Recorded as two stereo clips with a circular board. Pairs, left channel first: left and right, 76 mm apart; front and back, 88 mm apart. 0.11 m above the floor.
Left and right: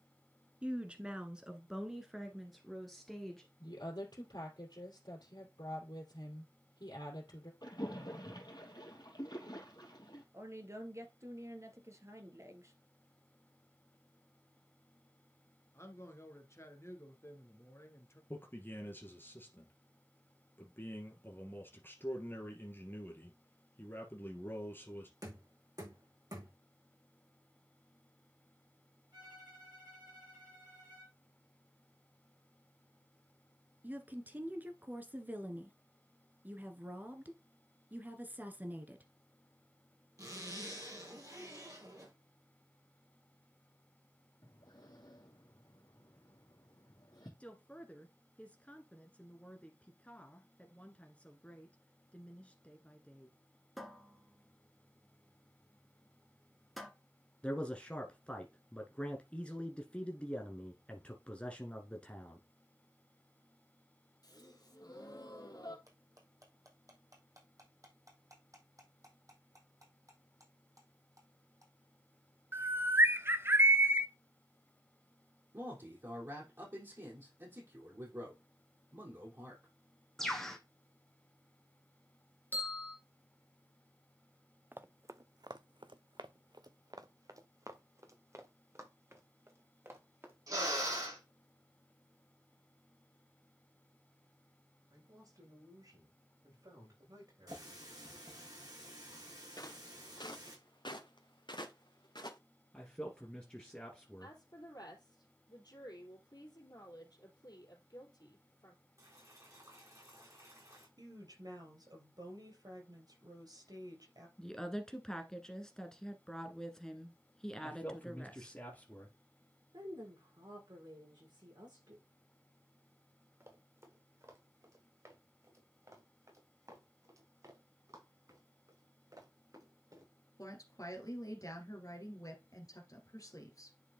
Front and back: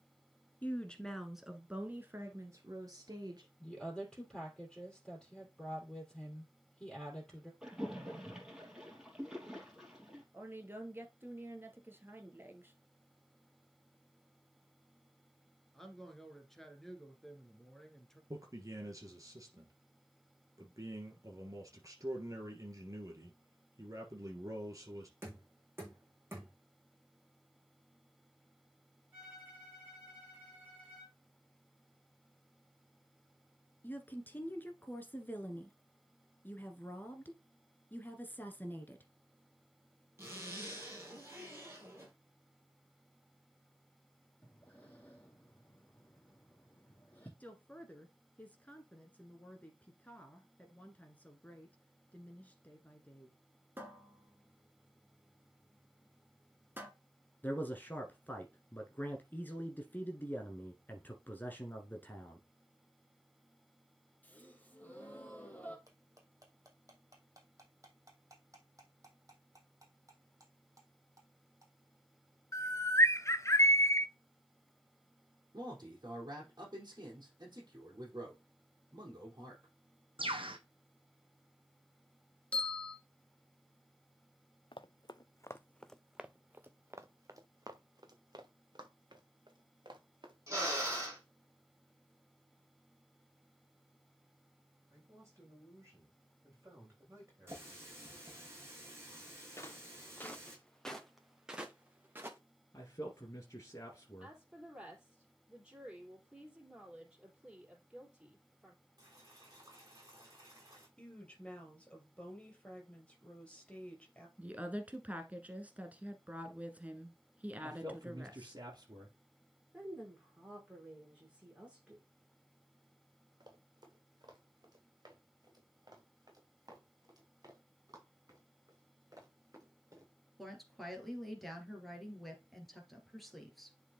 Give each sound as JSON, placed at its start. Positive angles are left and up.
{"t": 0.6, "sound": "a woman speaking", "azimuth_deg": -40, "distance_m": 1.2}
{"t": 3.6, "sound": "a woman speaking", "azimuth_deg": 80, "distance_m": 3.0}
{"t": 7.6, "sound": "a splash", "azimuth_deg": 95, "distance_m": 3.0}
{"t": 10.3, "sound": "a woman speaking", "azimuth_deg": -125, "distance_m": 1.7}
{"t": 15.7, "sound": "a man speaking", "azimuth_deg": 80, "distance_m": 1.7}
{"t": 18.3, "sound": "a man speaking", "azimuth_deg": 145, "distance_m": 1.8}
{"t": 25.2, "sound": "knocking", "azimuth_deg": -120, "distance_m": 6.0}
{"t": 29.1, "sound": "a violin", "azimuth_deg": -115, "distance_m": 5.0}
{"t": 33.8, "sound": "a woman speaking", "azimuth_deg": -50, "distance_m": 1.3}
{"t": 40.2, "sound": "a zipper", "azimuth_deg": -125, "distance_m": 3.5}
{"t": 44.4, "sound": "breathing", "azimuth_deg": 65, "distance_m": 2.5}
{"t": 47.4, "sound": "a woman speaking", "azimuth_deg": 45, "distance_m": 1.6}
{"t": 53.8, "sound": "a cupboard door", "azimuth_deg": 180, "distance_m": 1.5}
{"t": 57.4, "sound": "a man speaking", "azimuth_deg": 35, "distance_m": 1.3}
{"t": 64.2, "sound": "a gasp", "azimuth_deg": 70, "distance_m": 1.9}
{"t": 65.9, "sound": "cutlery clinking", "azimuth_deg": -130, "distance_m": 2.5}
{"t": 72.5, "sound": "a bird", "azimuth_deg": -45, "distance_m": 0.6}
{"t": 75.5, "sound": "a man speaking", "azimuth_deg": -140, "distance_m": 4.0}
{"t": 80.2, "sound": "a bird", "azimuth_deg": 175, "distance_m": 1.2}
{"t": 82.5, "sound": "a bell", "azimuth_deg": 65, "distance_m": 1.4}
{"t": 84.7, "sound": "running footsteps", "azimuth_deg": -25, "distance_m": 0.8}
{"t": 90.5, "sound": "a drill", "azimuth_deg": -125, "distance_m": 5.5}
{"t": 94.9, "sound": "a man speaking", "azimuth_deg": -125, "distance_m": 7.5}
{"t": 97.5, "sound": "a running tap", "azimuth_deg": -120, "distance_m": 4.5}
{"t": 99.6, "sound": "footsteps", "azimuth_deg": 55, "distance_m": 2.0}
{"t": 102.7, "sound": "a man speaking", "azimuth_deg": 25, "distance_m": 2.0}
{"t": 104.2, "sound": "a woman speaking", "azimuth_deg": 100, "distance_m": 3.5}
{"t": 109.0, "sound": "boiling", "azimuth_deg": -135, "distance_m": 4.0}
{"t": 111.0, "sound": "a woman speaking", "azimuth_deg": -75, "distance_m": 3.0}
{"t": 114.4, "sound": "a woman speaking", "azimuth_deg": 155, "distance_m": 1.3}
{"t": 117.6, "sound": "a man speaking", "azimuth_deg": 155, "distance_m": 2.0}
{"t": 119.7, "sound": "a woman speaking", "azimuth_deg": -105, "distance_m": 7.0}
{"t": 123.4, "sound": "running footsteps", "azimuth_deg": -145, "distance_m": 3.5}
{"t": 130.4, "sound": "a woman speaking", "azimuth_deg": 85, "distance_m": 2.0}